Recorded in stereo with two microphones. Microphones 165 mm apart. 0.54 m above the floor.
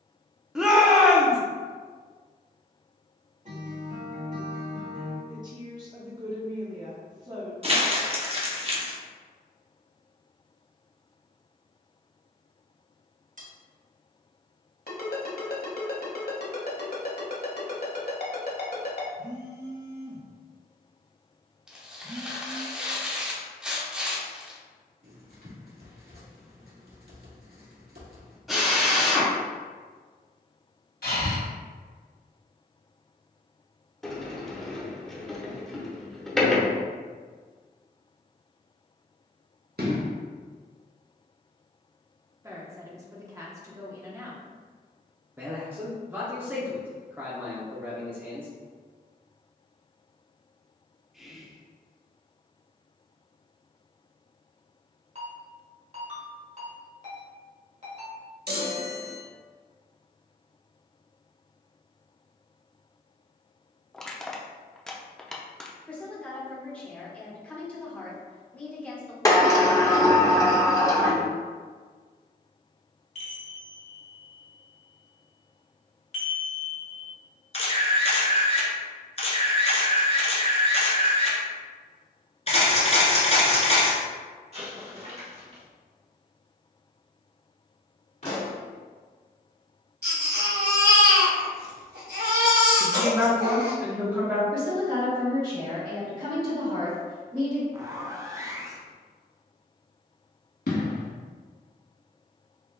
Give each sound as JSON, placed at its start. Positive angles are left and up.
{"t": 0.6, "sound": "a shout", "side_deg": -5, "distance_m": 0.8}
{"t": 3.5, "sound": "a guitar", "side_deg": -50, "distance_m": 1.6}
{"t": 5.3, "sound": "a woman speaking", "side_deg": -25, "distance_m": 0.7}
{"t": 7.6, "sound": "crumpling", "side_deg": -35, "distance_m": 0.8}
{"t": 13.4, "sound": "cutlery clinking", "side_deg": -50, "distance_m": 0.7}
{"t": 14.9, "sound": "a ringtone", "side_deg": 70, "distance_m": 1.2}
{"t": 19.1, "sound": "a phone buzzing", "side_deg": -20, "distance_m": 0.8}
{"t": 21.7, "sound": "tearing paper", "side_deg": -5, "distance_m": 0.8}
{"t": 25.0, "sound": "writing", "side_deg": -75, "distance_m": 1.9}
{"t": 28.5, "sound": "a drill", "side_deg": 0, "distance_m": 1.5}
{"t": 31.0, "sound": "breathing", "side_deg": 70, "distance_m": 1.6}
{"t": 34.0, "sound": "a sliding door", "side_deg": 5, "distance_m": 1.0}
{"t": 39.8, "sound": "an explosion", "side_deg": -70, "distance_m": 1.1}
{"t": 42.4, "sound": "a woman speaking", "side_deg": -20, "distance_m": 1.0}
{"t": 45.4, "sound": "a man speaking", "side_deg": -10, "distance_m": 0.7}
{"t": 51.1, "sound": "whispering", "side_deg": 0, "distance_m": 0.7}
{"t": 55.1, "sound": "a ringtone", "side_deg": -40, "distance_m": 1.7}
{"t": 58.5, "sound": "a chime", "side_deg": -80, "distance_m": 0.7}
{"t": 63.9, "sound": "crushing", "side_deg": 5, "distance_m": 0.5}
{"t": 65.9, "sound": "a woman speaking", "side_deg": 10, "distance_m": 1.3}
{"t": 69.2, "sound": "a sliding door", "side_deg": 20, "distance_m": 0.6}
{"t": 73.2, "sound": "a chime", "side_deg": 45, "distance_m": 1.1}
{"t": 77.5, "sound": "a camera shutter", "side_deg": 40, "distance_m": 1.2}
{"t": 84.5, "sound": "an explosion", "side_deg": -40, "distance_m": 1.2}
{"t": 88.2, "sound": "a pop", "side_deg": 50, "distance_m": 2.0}
{"t": 90.0, "sound": "a baby crying", "side_deg": -80, "distance_m": 1.5}
{"t": 92.8, "sound": "a woman speaking", "side_deg": -10, "distance_m": 1.0}
{"t": 94.5, "sound": "a woman speaking", "side_deg": -45, "distance_m": 1.7}
{"t": 97.7, "sound": "a zipper", "side_deg": -20, "distance_m": 0.5}
{"t": 100.7, "sound": "an explosion", "side_deg": 85, "distance_m": 1.4}